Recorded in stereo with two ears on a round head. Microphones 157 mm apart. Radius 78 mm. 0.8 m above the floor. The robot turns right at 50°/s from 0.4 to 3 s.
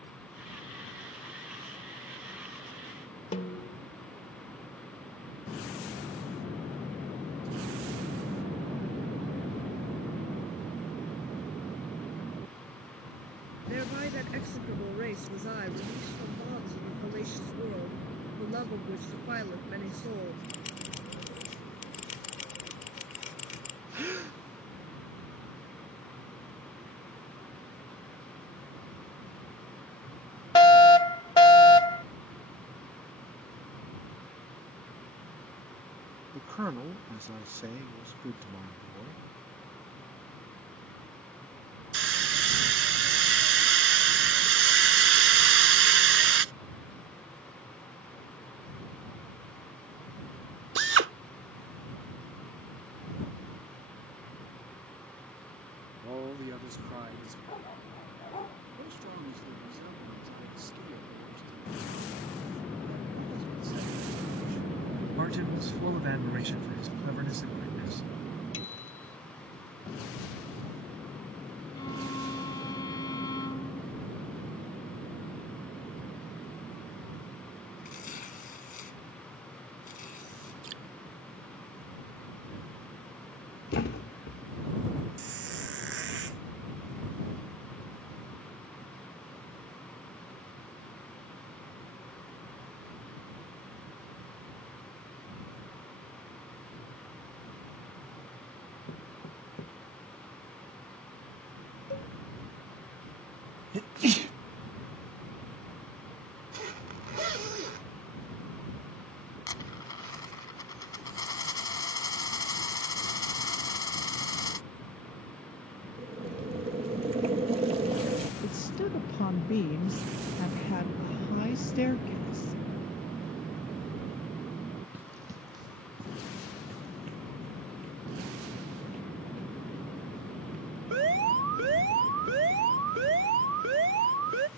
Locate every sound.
3.3 s a snare drum: 40° left (ahead or behind)
13.7 s a woman speaking: 50° right (ahead or behind)
20.4 s a bell: 45° left (ahead or behind)
23.9 s a gasp: 15° right (ahead or behind)
30.6 s a fire alarm: 25° left (ahead or behind)
36.3 s a man speaking: 15° right (ahead or behind)
41.9 s hammering: 80° right
50.8 s a drill: 75° right (ahead or behind)
56.0 s a man speaking: 25° right (ahead or behind)
57.5 s a dog barking: 30° left (ahead or behind)
58.8 s a man speaking: 55° right (ahead or behind)
65.2 s a man speaking: 75° right (ahead or behind)
68.5 s a bicycle bell: 85° left
71.7 s a violin: 20° left (ahead or behind)
77.8 s tearing paper: 50° left (ahead or behind)
80.6 s dripping: 90° right
83.7 s a thud: 60° left (ahead or behind)
85.2 s a squeak: 75° right (ahead or behind)
98.9 s knocking: 65° left (ahead or behind)
101.9 s a cowbell: 55° left (ahead or behind)
103.7 s a sneeze: 40° right (ahead or behind)
106.5 s a zipper: 50° right (ahead or behind)
109.5 s a dropped coin: 20° left (ahead or behind)
116.0 s boiling: 35° right (ahead or behind)
118.4 s a woman speaking: 50° left (ahead or behind)
124.9 s running footsteps: 10° right (ahead or behind); by 130.7 s 50° right (ahead or behind)
130.9 s an alarm: 75° right (ahead or behind)